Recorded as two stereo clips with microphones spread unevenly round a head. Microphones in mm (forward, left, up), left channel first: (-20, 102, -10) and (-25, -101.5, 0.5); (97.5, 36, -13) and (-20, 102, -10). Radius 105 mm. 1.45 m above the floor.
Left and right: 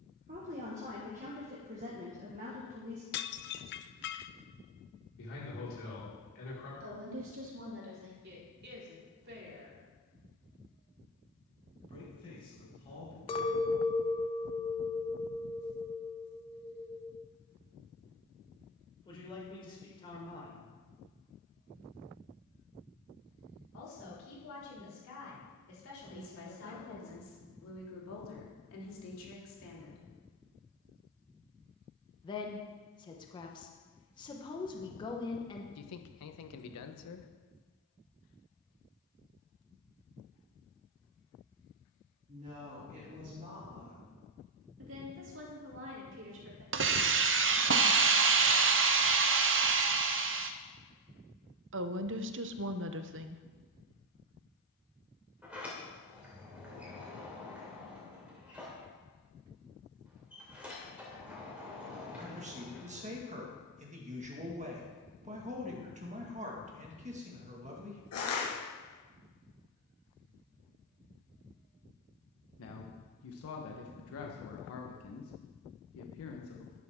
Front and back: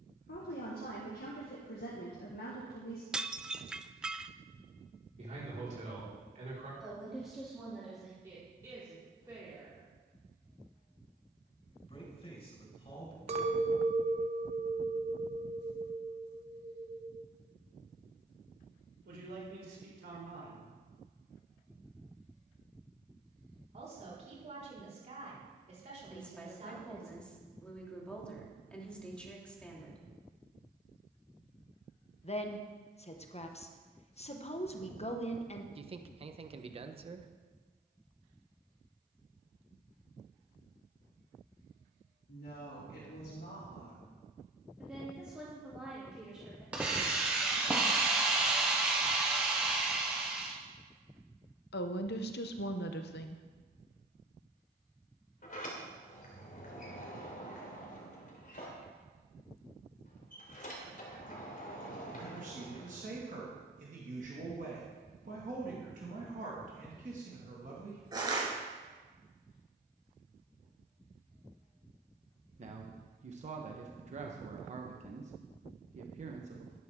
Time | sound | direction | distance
0.3 | a woman speaking | 35° right | 1.6 m
3.1 | dishes clattering | 70° left | 0.6 m
5.2 | a man speaking | 115° left | 5 m
6.8 | a woman speaking | 120° right | 3 m
8.2 | a woman speaking | 135° right | 3 m
11.9 | a man speaking | 20° left | 5.5 m
13.3 | a clink | 150° left | 0.8 m
19.1 | a man speaking | 160° left | 4.5 m
23.7 | a woman speaking | 110° left | 4.5 m
26.1 | a woman speaking | 55° left | 3 m
32.2 | a woman speaking | 15° left | 1.1 m
35.8 | a man speaking | 100° left | 1.1 m
42.3 | a woman speaking | 30° right | 3 m
44.8 | a woman speaking | 125° right | 3 m
46.7 | a hiss | 125° right | 0.7 m
51.7 | a woman speaking | 50° right | 0.6 m
55.4 | a sliding door | 10° right | 2.5 m
62.2 | a man speaking | 150° right | 2 m
68.1 | crushing | 90° left | 3.5 m
72.6 | a man speaking | 110° left | 1.2 m